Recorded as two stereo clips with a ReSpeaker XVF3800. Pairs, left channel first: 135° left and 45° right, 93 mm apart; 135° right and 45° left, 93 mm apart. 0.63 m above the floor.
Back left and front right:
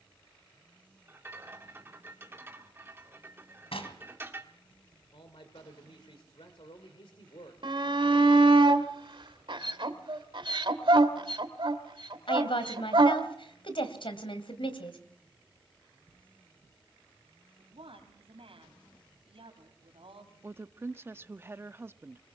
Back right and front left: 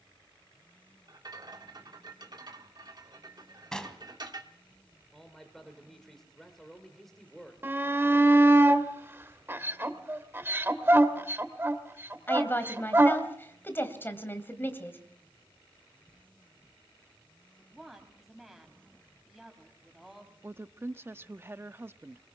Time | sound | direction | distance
1.1 | a rattle | 15° left | 1.7 m
3.7 | knocking | 140° left | 3 m
5.1 | a man speaking | 140° left | 2 m
7.6 | a shout | 20° right | 2 m
12.3 | a woman speaking | 155° left | 2.5 m
17.6 | a woman speaking | 45° right | 4.5 m
20.4 | a woman speaking | straight ahead | 0.6 m